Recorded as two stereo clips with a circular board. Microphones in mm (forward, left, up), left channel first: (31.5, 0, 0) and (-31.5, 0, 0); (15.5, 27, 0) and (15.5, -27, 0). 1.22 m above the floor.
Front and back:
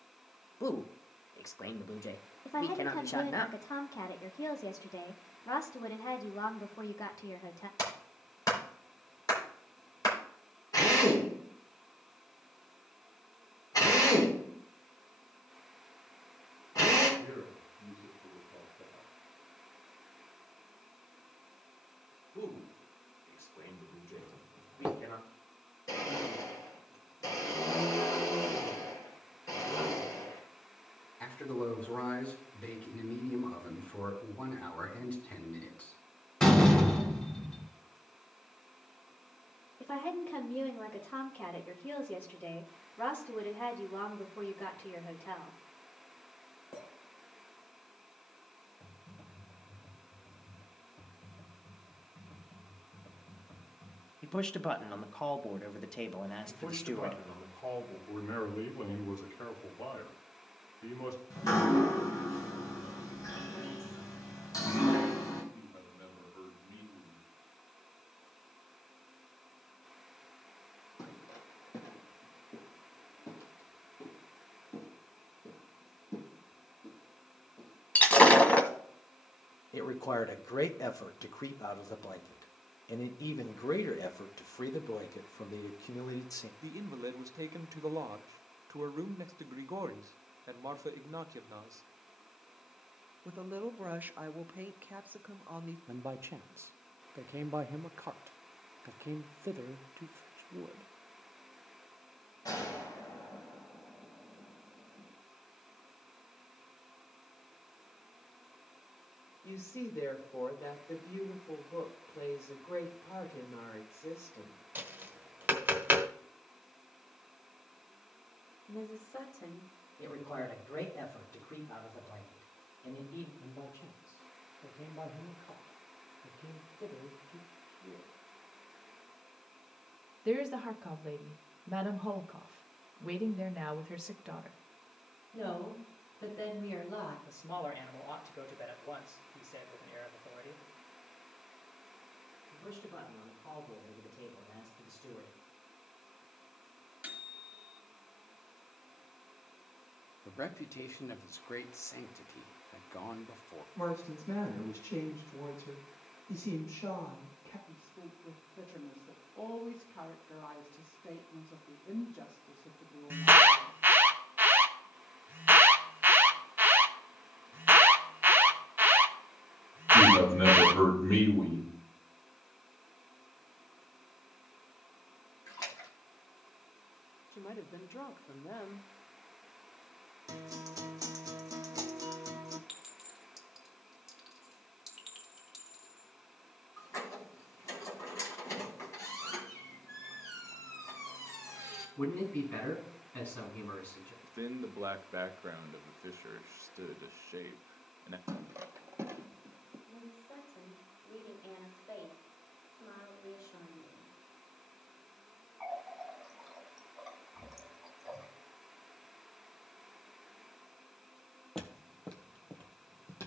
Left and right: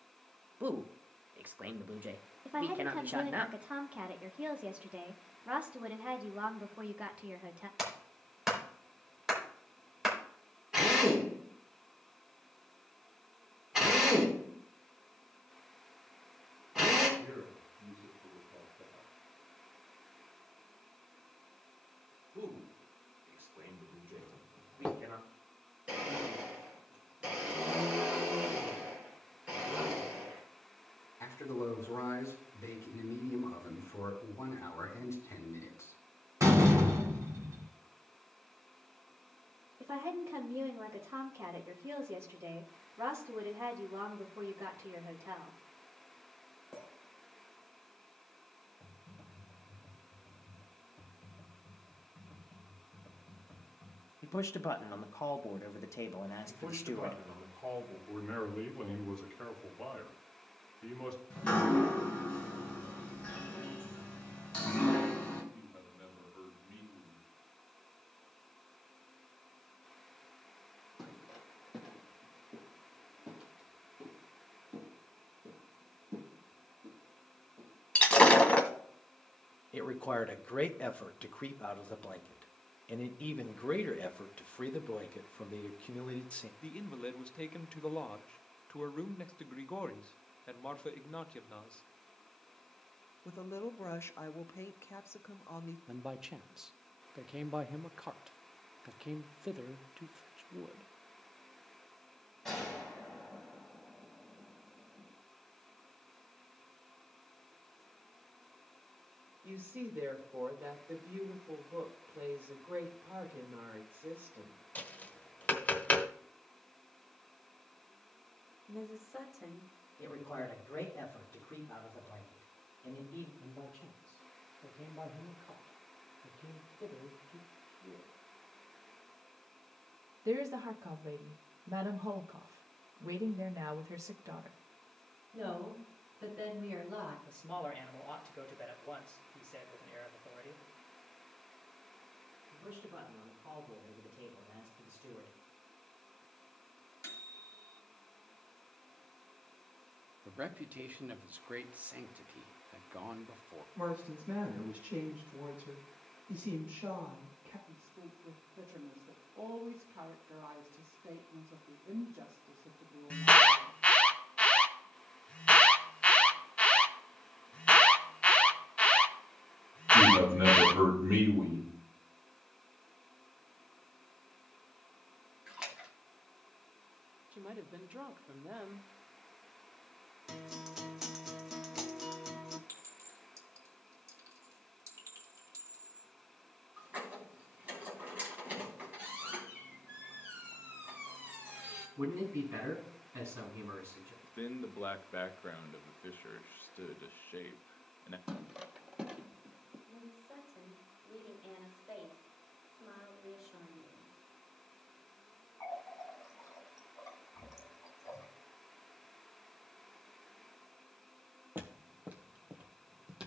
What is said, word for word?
"Boo!" exclaimed the Bluejay. "If I hadn't come booing like a tomcat at your heels yesterday, Rasta would have had you long before you got to your hotel." "Boo!" exclaimed the Bluejay. "We cannot..." After the loaves rise, bake in a medium oven for one hour and ten minutes. "If I hadn't come mewing like a tomcat at your heels yesterday, Rasta would have had you long before you got to your hotel." He pushed a button on the call board over the table and asked for the steward. He pushed a button on the call board. Ordinarily, when he was a careful buyer, he must... You have never heard me. It required a great effort to creep out of the blanket, and an even greater effort to free the blanket from the accumulated sand. The invalid was taken to the lodge, to a room next to Grigori's and Marfa Ignatyevna's. "With a little brush I will paint capsicum on the..." And by chance there came by him a cart that came thither to fetch wood. You see, therefore, that the beautiful book plays a great part in our existence. Missus Sutton. It required a great effort to creep out of the blanket, and an even by chance there came by him a cart that came thither to fetch wood. "There is the Harkov lady, Madame Holokov, waiting there now with her sick daughter." "No, but then we are locked." "The smaller animal ought to go to bed at once," he said with an air of authority. He pushed a button on the call board over the table and asked for the steward. The reputation of his great sanctity had gone before. Marston's manner was changed towards her. He seemed shy. He spoke with bitterness that always characterized his statements of the injustice of the Roman law. "You have never heard me weep." "She might have been drunk from them." "Wouldn't it be better," as some humorous suggest. Within the black background of the fissure stood a shape. An Missus Sutton, reading Anna's face, smiled reassuringly.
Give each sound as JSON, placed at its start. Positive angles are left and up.
{"t": 0.6, "sound": "a man speaking", "azimuth_deg": -30, "distance_m": 0.8}
{"t": 2.5, "sound": "a woman speaking", "azimuth_deg": -25, "distance_m": 1.0}
{"t": 7.8, "sound": "a clap", "azimuth_deg": -5, "distance_m": 3.5}
{"t": 10.7, "sound": "a drill", "azimuth_deg": -10, "distance_m": 4.5}
{"t": 17.2, "sound": "a man speaking", "azimuth_deg": -10, "distance_m": 5.5}
{"t": 22.3, "sound": "a man speaking", "azimuth_deg": -40, "distance_m": 3.0}
{"t": 24.2, "sound": "a doorbell", "azimuth_deg": 130, "distance_m": 0.6}
{"t": 25.9, "sound": "a blender", "azimuth_deg": -20, "distance_m": 4.5}
{"t": 31.2, "sound": "a man speaking", "azimuth_deg": 65, "distance_m": 2.0}
{"t": 36.4, "sound": "a door slam", "azimuth_deg": -75, "distance_m": 2.5}
{"t": 39.8, "sound": "a woman speaking", "azimuth_deg": -60, "distance_m": 2.0}
{"t": 46.7, "sound": "a clink", "azimuth_deg": 10, "distance_m": 3.0}
{"t": 48.8, "sound": "typing on a keyboard", "azimuth_deg": 10, "distance_m": 2.0}
{"t": 54.2, "sound": "a man speaking", "azimuth_deg": 80, "distance_m": 0.8}
{"t": 56.5, "sound": "a man speaking", "azimuth_deg": -55, "distance_m": 4.0}
{"t": 58.1, "sound": "a man speaking", "azimuth_deg": 10, "distance_m": 2.0}
{"t": 61.3, "sound": "dripping", "azimuth_deg": 20, "distance_m": 3.5}
{"t": 65.5, "sound": "a man speaking", "azimuth_deg": -5, "distance_m": 4.0}
{"t": 71.0, "sound": "footsteps", "azimuth_deg": 0, "distance_m": 3.0}
{"t": 78.0, "sound": "breaking glass", "azimuth_deg": 45, "distance_m": 1.2}
{"t": 79.7, "sound": "a man speaking", "azimuth_deg": 25, "distance_m": 0.8}
{"t": 86.6, "sound": "a man speaking", "azimuth_deg": 160, "distance_m": 0.6}
{"t": 93.2, "sound": "a woman speaking", "azimuth_deg": 120, "distance_m": 0.6}
{"t": 95.9, "sound": "a man speaking", "azimuth_deg": -165, "distance_m": 0.5}
{"t": 102.5, "sound": "a gunshot", "azimuth_deg": 5, "distance_m": 3.5}
{"t": 109.4, "sound": "a woman speaking", "azimuth_deg": -40, "distance_m": 1.9}
{"t": 114.8, "sound": "tapping", "azimuth_deg": 135, "distance_m": 1.3}
{"t": 118.7, "sound": "a woman speaking", "azimuth_deg": 0, "distance_m": 2.0}
{"t": 120.0, "sound": "a man speaking", "azimuth_deg": 35, "distance_m": 2.0}
{"t": 123.4, "sound": "a man speaking", "azimuth_deg": 5, "distance_m": 2.5}
{"t": 130.2, "sound": "a woman speaking", "azimuth_deg": -100, "distance_m": 0.8}
{"t": 135.3, "sound": "a woman speaking", "azimuth_deg": -25, "distance_m": 5.5}
{"t": 137.2, "sound": "a man speaking", "azimuth_deg": 20, "distance_m": 2.5}
{"t": 142.5, "sound": "a man speaking", "azimuth_deg": -30, "distance_m": 5.0}
{"t": 147.0, "sound": "a microwave", "azimuth_deg": 115, "distance_m": 1.2}
{"t": 150.2, "sound": "a man speaking", "azimuth_deg": -30, "distance_m": 0.7}
{"t": 153.8, "sound": "a woman speaking", "azimuth_deg": -30, "distance_m": 2.5}
{"t": 157.7, "sound": "a woman speaking", "azimuth_deg": -65, "distance_m": 1.3}
{"t": 163.1, "sound": "an alarm", "azimuth_deg": 145, "distance_m": 0.7}
{"t": 169.9, "sound": "a man speaking", "azimuth_deg": -45, "distance_m": 4.5}
{"t": 175.5, "sound": "a splash", "azimuth_deg": -15, "distance_m": 1.6}
{"t": 177.3, "sound": "a woman speaking", "azimuth_deg": -30, "distance_m": 0.8}
{"t": 180.3, "sound": "a guitar", "azimuth_deg": -175, "distance_m": 1.0}
{"t": 182.7, "sound": "a clink", "azimuth_deg": -95, "distance_m": 2.0}
{"t": 186.8, "sound": "a squeak", "azimuth_deg": -30, "distance_m": 3.5}
{"t": 192.0, "sound": "a man speaking", "azimuth_deg": -55, "distance_m": 5.5}
{"t": 194.2, "sound": "a man speaking", "azimuth_deg": 140, "distance_m": 0.5}
{"t": 198.3, "sound": "footsteps", "azimuth_deg": -170, "distance_m": 1.9}
{"t": 199.9, "sound": "a woman speaking", "azimuth_deg": -10, "distance_m": 5.5}
{"t": 205.6, "sound": "a running tap", "azimuth_deg": 90, "distance_m": 1.6}
{"t": 211.6, "sound": "footsteps", "azimuth_deg": -80, "distance_m": 1.5}